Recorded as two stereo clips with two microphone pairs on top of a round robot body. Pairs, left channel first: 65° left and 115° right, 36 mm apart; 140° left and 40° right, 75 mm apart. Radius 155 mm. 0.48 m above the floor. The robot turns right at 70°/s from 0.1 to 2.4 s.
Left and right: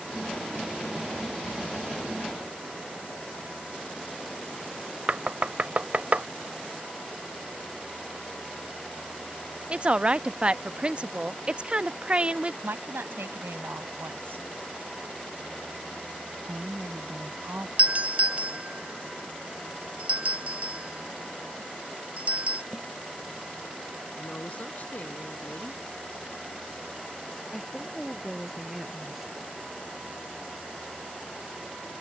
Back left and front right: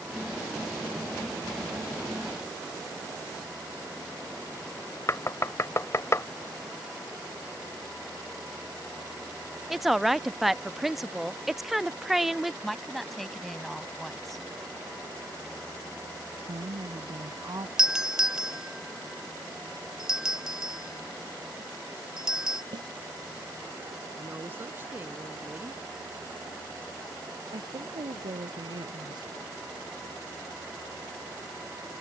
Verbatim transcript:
It's alright to fight for principle. It's kind of praying with... Why could that take it off once? No such thing, lady. I think there was a witness.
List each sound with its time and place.
5.1 s knocking: 165° right
9.7 s a woman speaking: 80° right
12.6 s a woman speaking: 130° right
16.5 s a woman speaking: 75° right
17.8 s a doorbell: 90° right
22.7 s a snare drum: 35° right
24.2 s a woman speaking: 25° left
27.5 s a woman speaking: 25° right